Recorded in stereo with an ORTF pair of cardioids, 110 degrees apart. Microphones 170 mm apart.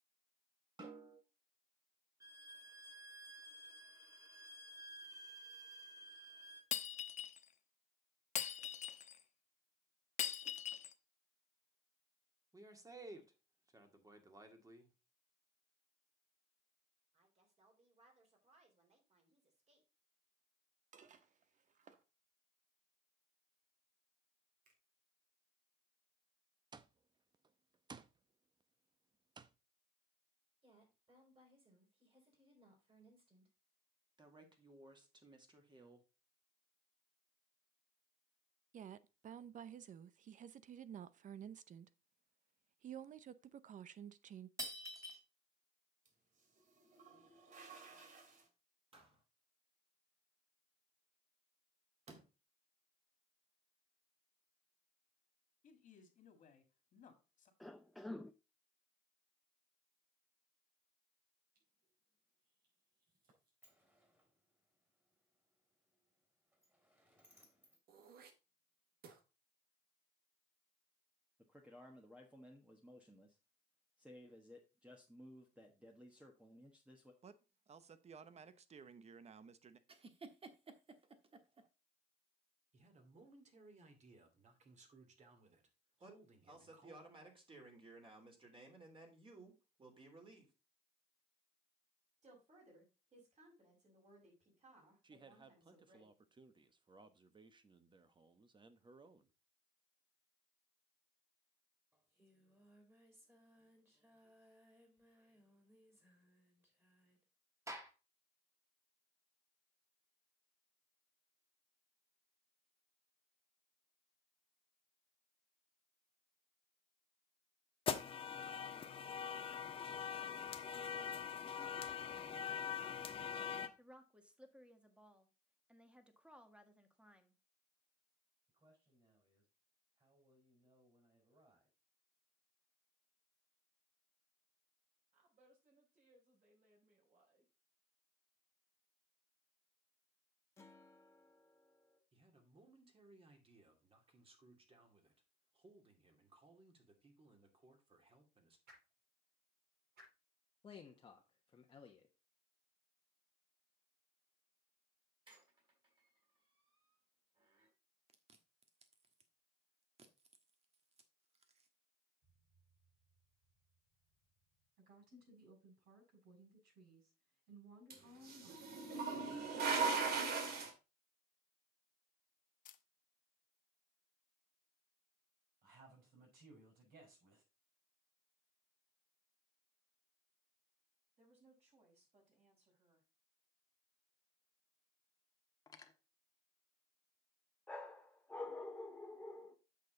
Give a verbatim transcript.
We are saved, shouted the boy delightedly. I guess they'll be rather surprised when they find he's escaped. Yet, bound by his oath, he hesitated not for an instant. Direct yours to Mister Hill. Yet, bound by his oath, he hesitated not for an instant. He only took the precaution to change... It is, in a way, not... The crooked arm of the rifleman was motionless, save as it just moved that deadly circle an inch this way. But I'll set the automatic steering gear now, Mister Ne- He had a momentary idea of knocking Scrooge down with it, but holding him. I'll set the automatic steering gear now, Mister Damon, and then you will be relieved. Still further, his confidence in the worthy Picard... She had had plentiful opportunities for observation in their homes and her own. You are my sunshine, my only sunshine. The rock was slippery as a ball, and they had to crawl rather than climb. The question now is, how will you know when I have arrived? I burst into tears as they led me away. He had a momentary idea of knocking Scrooge down with it, holding him and calling to the people in the court for help and his... Plain talk from Elliot. I got into the open park, avoiding the trees, and wandered on and I haven't the material to guess with. There was no choice but to answer her.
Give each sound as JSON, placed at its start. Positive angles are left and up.
{"t": 0.8, "sound": "a snare drum", "azimuth_deg": -30, "distance_m": 6.0}
{"t": 2.2, "sound": "a violin", "azimuth_deg": -20, "distance_m": 1.8}
{"t": 6.7, "sound": "breaking glass", "azimuth_deg": 45, "distance_m": 0.9}
{"t": 12.5, "sound": "a man speaking", "azimuth_deg": -20, "distance_m": 2.0}
{"t": 17.1, "sound": "a woman speaking", "azimuth_deg": -40, "distance_m": 4.0}
{"t": 20.9, "sound": "dishes clattering", "azimuth_deg": -50, "distance_m": 1.0}
{"t": 24.6, "sound": "a finger snap", "azimuth_deg": -55, "distance_m": 3.5}
{"t": 26.7, "sound": "an alarm clock", "azimuth_deg": -25, "distance_m": 0.6}
{"t": 30.6, "sound": "a woman speaking", "azimuth_deg": -30, "distance_m": 5.5}
{"t": 34.2, "sound": "a woman speaking", "azimuth_deg": -30, "distance_m": 2.5}
{"t": 38.7, "sound": "a woman speaking", "azimuth_deg": -50, "distance_m": 0.6}
{"t": 44.6, "sound": "breaking glass", "azimuth_deg": -20, "distance_m": 3.0}
{"t": 46.0, "sound": "a toilet flushing", "azimuth_deg": -50, "distance_m": 2.0}
{"t": 48.9, "sound": "a thud", "azimuth_deg": -35, "distance_m": 4.0}
{"t": 52.1, "sound": "a door slam", "azimuth_deg": -40, "distance_m": 2.0}
{"t": 55.6, "sound": "a man speaking", "azimuth_deg": 50, "distance_m": 2.0}
{"t": 57.6, "sound": "a cough", "azimuth_deg": 0, "distance_m": 0.5}
{"t": 61.5, "sound": "crushing", "azimuth_deg": -60, "distance_m": 5.0}
{"t": 63.6, "sound": "a sliding door", "azimuth_deg": -15, "distance_m": 3.0}
{"t": 67.9, "sound": "throat clearing", "azimuth_deg": -70, "distance_m": 1.5}
{"t": 71.4, "sound": "a man speaking", "azimuth_deg": -5, "distance_m": 1.4}
{"t": 77.2, "sound": "a man speaking", "azimuth_deg": -40, "distance_m": 0.9}
{"t": 79.9, "sound": "a giggle", "azimuth_deg": -35, "distance_m": 1.2}
{"t": 82.7, "sound": "a man speaking", "azimuth_deg": -45, "distance_m": 2.5}
{"t": 86.0, "sound": "a man speaking", "azimuth_deg": -30, "distance_m": 3.5}
{"t": 92.2, "sound": "a woman speaking", "azimuth_deg": -45, "distance_m": 5.5}
{"t": 95.0, "sound": "a man speaking", "azimuth_deg": -30, "distance_m": 1.2}
{"t": 101.9, "sound": "singing", "azimuth_deg": -15, "distance_m": 3.0}
{"t": 107.7, "sound": "a gunshot", "azimuth_deg": -15, "distance_m": 1.7}
{"t": 117.9, "sound": "an alarm", "azimuth_deg": 30, "distance_m": 1.0}
{"t": 123.8, "sound": "a woman speaking", "azimuth_deg": -5, "distance_m": 1.6}
{"t": 128.5, "sound": "a man speaking", "azimuth_deg": -25, "distance_m": 4.5}
{"t": 135.1, "sound": "a woman speaking", "azimuth_deg": -50, "distance_m": 5.0}
{"t": 140.6, "sound": "a guitar", "azimuth_deg": 15, "distance_m": 1.4}
{"t": 142.1, "sound": "a man speaking", "azimuth_deg": -35, "distance_m": 2.5}
{"t": 148.7, "sound": "a whoosh", "azimuth_deg": -70, "distance_m": 6.0}
{"t": 150.6, "sound": "a man speaking", "azimuth_deg": 30, "distance_m": 1.2}
{"t": 155.3, "sound": "a squeak", "azimuth_deg": -30, "distance_m": 4.5}
{"t": 158.1, "sound": "chewing", "azimuth_deg": -35, "distance_m": 1.3}
{"t": 162.2, "sound": "an explosion", "azimuth_deg": -50, "distance_m": 6.0}
{"t": 164.8, "sound": "a woman speaking", "azimuth_deg": -70, "distance_m": 6.5}
{"t": 167.9, "sound": "a toilet flushing", "azimuth_deg": -65, "distance_m": 2.0}
{"t": 172.7, "sound": "a camera shutter", "azimuth_deg": 55, "distance_m": 0.8}
{"t": 175.6, "sound": "a man speaking", "azimuth_deg": -65, "distance_m": 6.0}
{"t": 181.2, "sound": "a woman speaking", "azimuth_deg": -40, "distance_m": 5.5}
{"t": 185.7, "sound": "cutlery clinking", "azimuth_deg": 20, "distance_m": 1.1}
{"t": 187.7, "sound": "a dog barking", "azimuth_deg": 10, "distance_m": 1.2}